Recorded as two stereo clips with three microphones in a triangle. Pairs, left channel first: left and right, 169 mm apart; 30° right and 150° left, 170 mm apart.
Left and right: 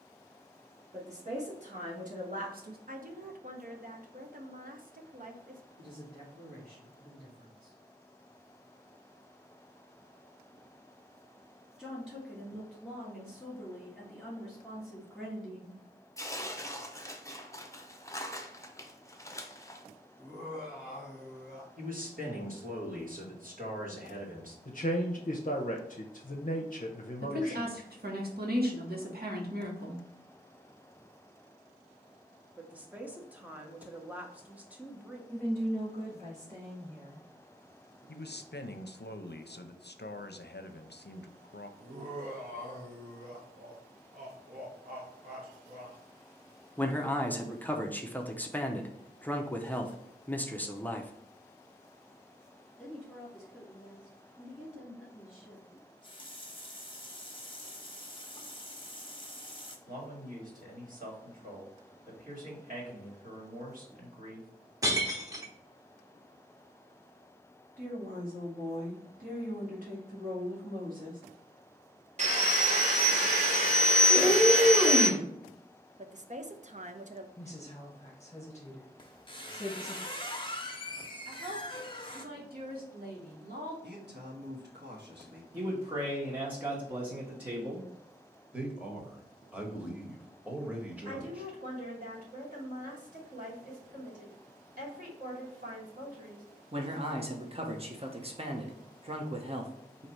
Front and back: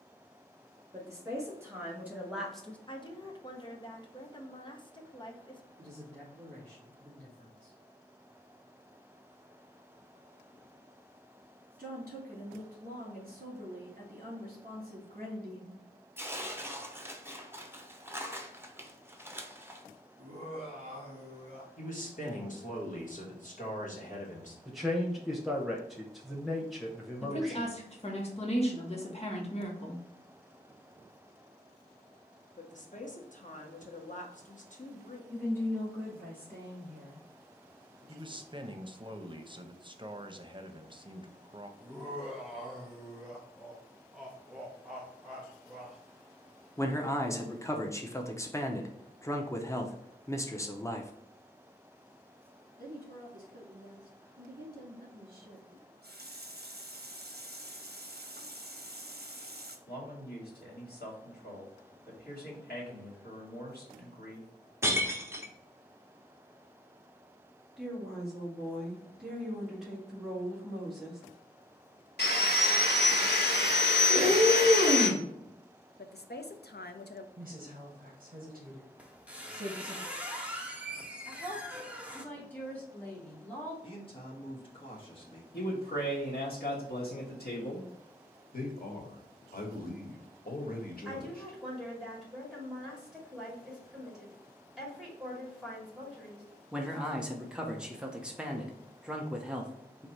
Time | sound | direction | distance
0.9 | a woman speaking | 140° right | 1.5 m
2.9 | a woman speaking | 85° right | 0.8 m
5.8 | a man speaking | 115° right | 1.9 m
11.8 | a woman speaking | 175° right | 2.5 m
16.2 | tearing paper | 105° left | 0.7 m
20.2 | laughter | straight behind | 2.0 m
21.8 | a man speaking | 65° right | 1.7 m
24.6 | a man speaking | 60° left | 0.7 m
27.2 | a woman speaking | 80° right | 1.5 m
32.6 | a woman speaking | 10° right | 1.0 m
35.3 | a woman speaking | 130° right | 2 m
38.1 | a man speaking | 90° left | 0.5 m
41.8 | laughter | 120° right | 0.9 m
46.8 | a man speaking | 20° left | 0.6 m
52.8 | a woman speaking | 175° right | 2.5 m
55.7 | a running tap | 145° left | 0.7 m
59.9 | a man speaking | 55° right | 1.9 m
64.8 | breaking glass | 145° right | 0.7 m
67.8 | a woman speaking | 125° right | 1.9 m
72.2 | sawing | 45° right | 1.2 m
74.1 | a cat meowing | 170° right | 1.3 m
76.0 | a woman speaking | 45° right | 0.7 m
77.4 | a woman speaking | 160° left | 0.9 m
79.0 | a squeak | 80° left | 0.6 m
81.2 | a woman speaking | 110° right | 2 m
83.8 | a man speaking | 90° right | 1.3 m
85.5 | a man speaking | 30° right | 1.3 m
88.5 | a man speaking | 10° right | 1.3 m
91.0 | a woman speaking | 125° right | 2.5 m
96.7 | a man speaking | 125° right | 0.7 m